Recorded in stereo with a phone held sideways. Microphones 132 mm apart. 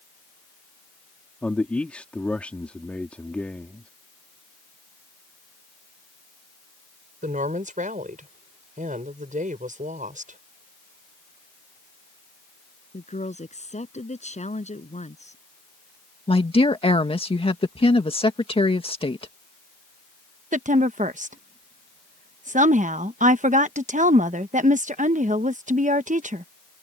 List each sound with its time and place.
1.4 s a man speaking: 10° left (ahead or behind)
7.2 s a woman speaking: 80° right
12.9 s a woman speaking: 60° left (ahead or behind)
16.3 s a woman speaking: 45° left (ahead or behind)
20.5 s a woman speaking: 70° right (ahead or behind)